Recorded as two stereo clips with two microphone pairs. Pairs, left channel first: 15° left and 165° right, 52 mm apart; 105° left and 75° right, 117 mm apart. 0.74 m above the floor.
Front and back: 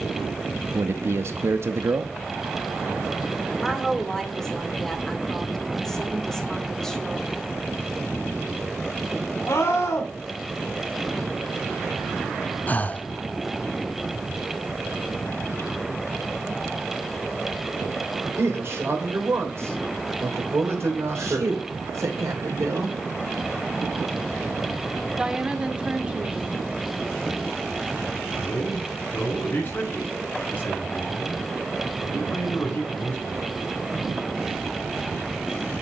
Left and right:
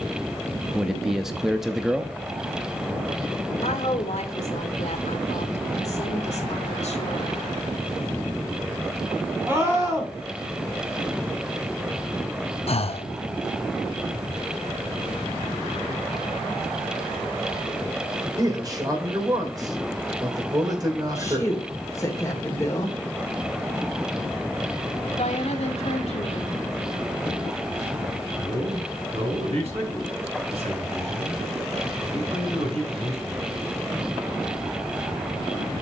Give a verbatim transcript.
Would it be as clear to the girl? Our whole life is like that, Uncle. It seems like a story. Oh! He had shot her once, but the bullet did not hurt. Shoot, said Captain Bill. Diana then turned to me. Oh, what do you expect?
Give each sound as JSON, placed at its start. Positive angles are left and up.
{"t": 0.7, "sound": "a man speaking", "azimuth_deg": -155, "distance_m": 0.9}
{"t": 3.6, "sound": "a woman speaking", "azimuth_deg": 95, "distance_m": 2.0}
{"t": 9.5, "sound": "a scream", "azimuth_deg": -5, "distance_m": 2.5}
{"t": 12.7, "sound": "breathing", "azimuth_deg": 70, "distance_m": 0.6}
{"t": 18.4, "sound": "a man speaking", "azimuth_deg": -130, "distance_m": 3.5}
{"t": 21.1, "sound": "a woman speaking", "azimuth_deg": 170, "distance_m": 2.5}
{"t": 25.2, "sound": "a woman speaking", "azimuth_deg": 125, "distance_m": 1.9}
{"t": 28.4, "sound": "a man speaking", "azimuth_deg": -40, "distance_m": 7.5}